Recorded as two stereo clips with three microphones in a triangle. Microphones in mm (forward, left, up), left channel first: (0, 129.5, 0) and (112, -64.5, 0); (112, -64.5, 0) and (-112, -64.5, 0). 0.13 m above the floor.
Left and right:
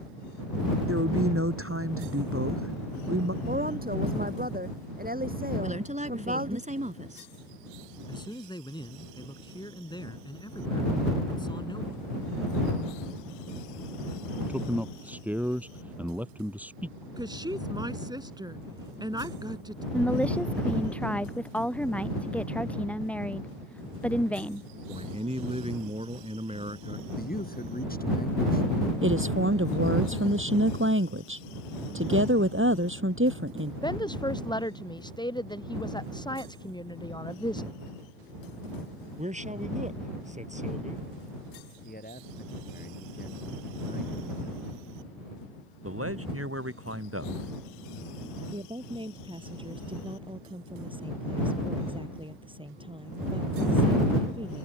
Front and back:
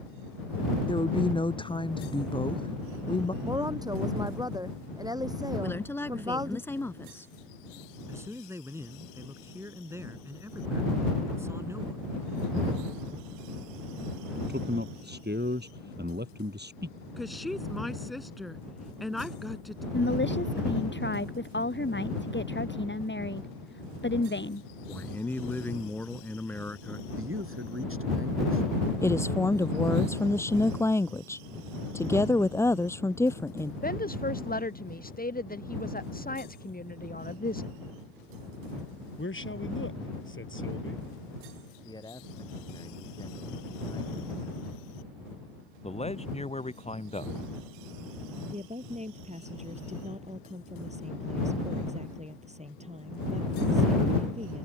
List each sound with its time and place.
0.9 s a woman speaking: 65° right
3.4 s a woman speaking: 105° right
5.6 s a woman speaking: 70° right
8.1 s a man speaking: 130° left
14.3 s a man speaking: 140° right
17.2 s a woman speaking: 90° right
19.9 s a woman speaking: 35° left
24.9 s a man speaking: 75° right
27.2 s a man speaking: 165° left
29.0 s a woman speaking: 80° right
33.8 s a woman speaking: 50° left
39.2 s a man speaking: 5° right
41.9 s a man speaking: 70° left
45.8 s a man speaking: 60° right
48.5 s a woman speaking: 125° right